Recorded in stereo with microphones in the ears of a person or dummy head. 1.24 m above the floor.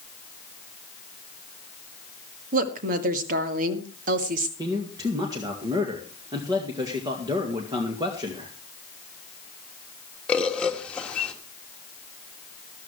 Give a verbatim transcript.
Look, Mother's darling, Elsie... She knew too much about the murder, and fled because she thought Durham would come and question her.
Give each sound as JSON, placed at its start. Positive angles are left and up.
{"t": 2.5, "sound": "a woman speaking", "side_deg": -40, "distance_m": 2.0}
{"t": 4.6, "sound": "a man speaking", "side_deg": -15, "distance_m": 1.9}
{"t": 10.3, "sound": "a bird", "side_deg": 10, "distance_m": 1.9}